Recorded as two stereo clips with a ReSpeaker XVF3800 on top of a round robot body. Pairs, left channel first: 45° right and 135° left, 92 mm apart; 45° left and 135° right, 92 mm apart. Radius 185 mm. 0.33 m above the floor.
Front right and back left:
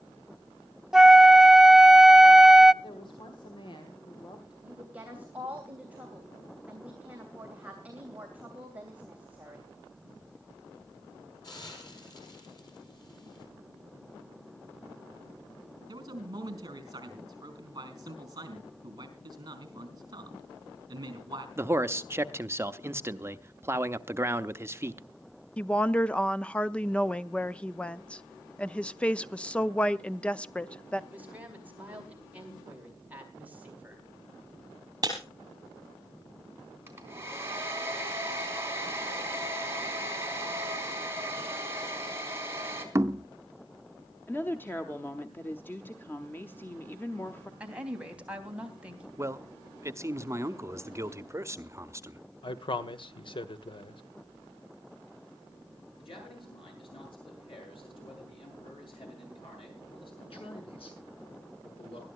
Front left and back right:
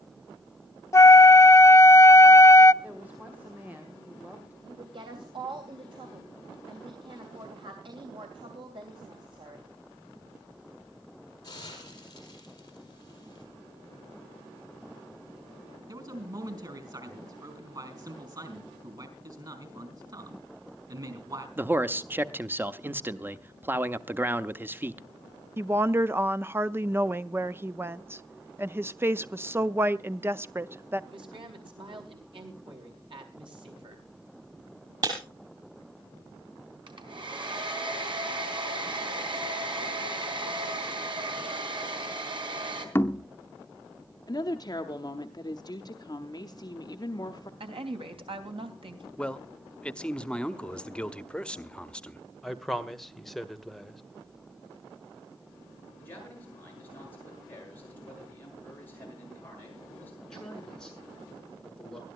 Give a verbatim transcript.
There was once a man who loved. He would get us all into trouble, and we can't afford to have any more trouble than is necessary. There was a momentary silence broken by Simple Simon, who wiped his knife on his tongue, and made a wild... The horse checked himself instantly, plowing up the ground with his feet. He wandered on, hardly knowing where he went, and his face was so white and desperate that... Miss Graham had smiled in inquiry at Miss Seyford. Another terrible moment that is due to come may seem even more... Fr- at any rate, I will not think... Well, it seems my uncle is the guilty person, Coniston. I promise, he said at last. The Japanese mind is not split hairs as to whether the Emperor is heaven incarnate or just the Germans. Well,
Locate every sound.
0.9 s a flute: 55° left, 0.6 m
2.8 s a woman speaking: 65° right, 2.5 m
4.6 s a woman speaking: 155° right, 3 m
11.4 s a hiss: straight ahead, 4 m
15.9 s a man speaking: straight behind, 4.5 m
21.6 s a man speaking: 175° left, 1.1 m
25.6 s a woman speaking: 110° right, 0.8 m
31.1 s a man speaking: 155° right, 4.5 m
35.0 s breaking glass: 175° right, 4.5 m
36.9 s a hair dryer: 165° right, 3.5 m
43.0 s knocking: 95° left, 0.9 m
44.3 s a woman speaking: 20° left, 1.3 m
47.6 s a woman speaking: 150° right, 3 m
49.2 s a man speaking: 115° left, 1.2 m
52.4 s a man speaking: 40° right, 1.6 m
56.0 s a man speaking: 25° right, 9.5 m
60.2 s a man speaking: 40° right, 7 m